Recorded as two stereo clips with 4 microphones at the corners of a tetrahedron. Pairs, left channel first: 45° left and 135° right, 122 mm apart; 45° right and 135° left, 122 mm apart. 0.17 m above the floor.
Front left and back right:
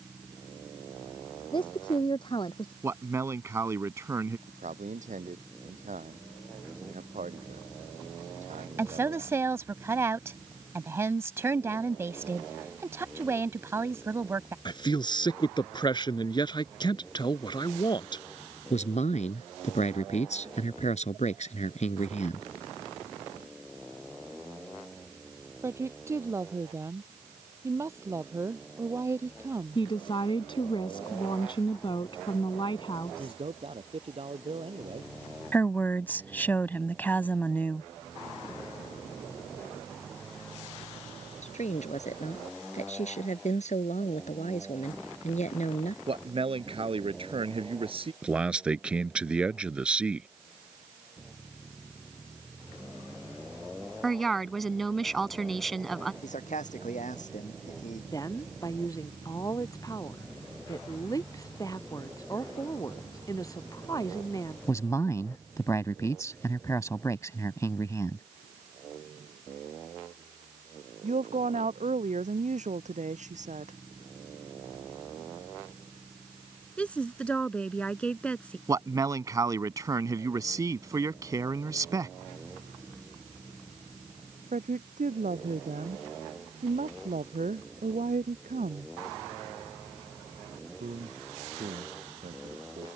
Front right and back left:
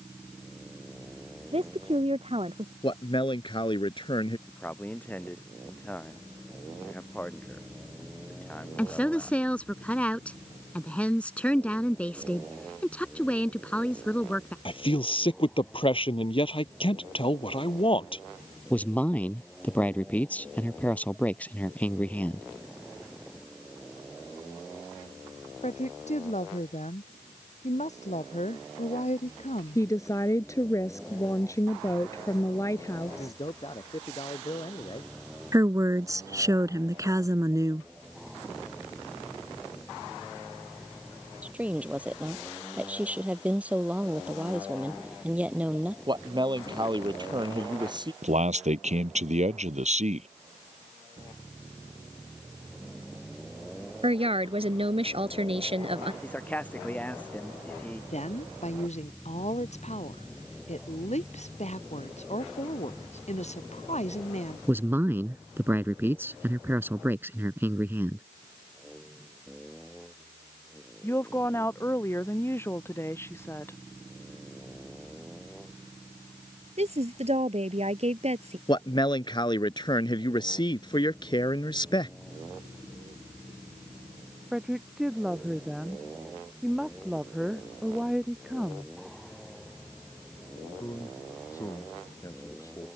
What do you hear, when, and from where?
1.5 s a woman speaking: 95° left
2.8 s a man speaking: 75° right
4.5 s a man speaking: 125° right
8.8 s a woman speaking: 105° right
14.7 s a man speaking: 5° right
18.7 s a man speaking: 30° left
25.6 s a woman speaking: 65° right
29.8 s a woman speaking: 10° left
33.2 s a man speaking: 95° right
35.5 s a woman speaking: 105° left
41.4 s a woman speaking: 55° left
46.1 s a man speaking: 175° right
48.2 s a man speaking: 145° left
54.0 s a woman speaking: 130° left
56.2 s a man speaking: 35° left
58.1 s a woman speaking: 20° right
64.7 s a man speaking: 80° left
71.0 s a woman speaking: 115° right
76.8 s a woman speaking: 125° left
78.7 s a man speaking: 80° right
84.5 s a woman speaking: 140° right
90.8 s a man speaking: 110° right